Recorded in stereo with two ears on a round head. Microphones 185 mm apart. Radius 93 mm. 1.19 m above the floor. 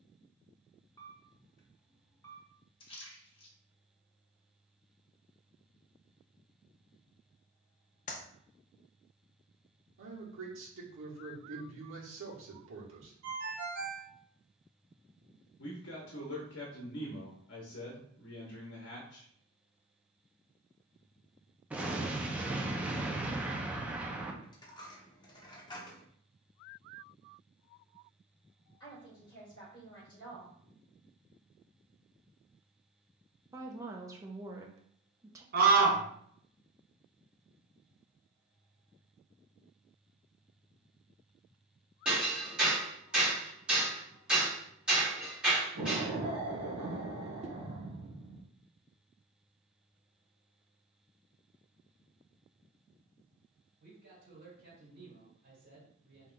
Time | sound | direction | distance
1.0 | a camera shutter | 20° left (ahead or behind) | 1.6 m
2.8 | a splash | 25° left (ahead or behind) | 0.9 m
8.1 | a clap | 40° left (ahead or behind) | 0.7 m
10.0 | a man speaking | 70° right (ahead or behind) | 1.4 m
13.2 | a ringtone | 70° right (ahead or behind) | 0.9 m
15.6 | a man speaking | 60° left (ahead or behind) | 1.0 m
21.7 | an explosion | 5° right (ahead or behind) | 0.5 m
24.4 | a dropped coin | 20° left (ahead or behind) | 0.8 m
28.8 | a woman speaking | 20° left (ahead or behind) | 2.5 m
33.5 | a woman speaking | 15° right (ahead or behind) | 0.7 m
35.5 | a scream | 45° right (ahead or behind) | 1.0 m
42.0 | hammering | 5° right (ahead or behind) | 2.5 m
45.8 | an explosion | 85° right | 1.4 m
47.4 | a whoosh | 30° right (ahead or behind) | 0.5 m
53.8 | a man speaking | 55° right (ahead or behind) | 2 m